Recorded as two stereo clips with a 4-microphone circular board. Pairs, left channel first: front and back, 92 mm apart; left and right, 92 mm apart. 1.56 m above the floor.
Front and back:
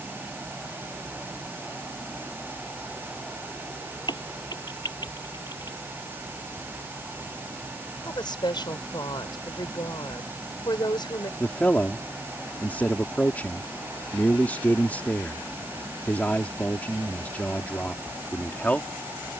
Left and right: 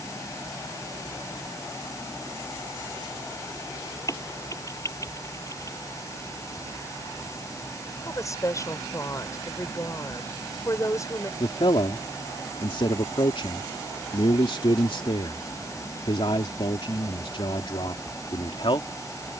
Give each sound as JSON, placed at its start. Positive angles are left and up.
{"t": 4.1, "sound": "a crack", "azimuth_deg": 40}
{"t": 8.1, "sound": "a woman speaking", "azimuth_deg": 35}
{"t": 11.4, "sound": "a man speaking", "azimuth_deg": 70}
{"t": 18.3, "sound": "a man speaking", "azimuth_deg": 70}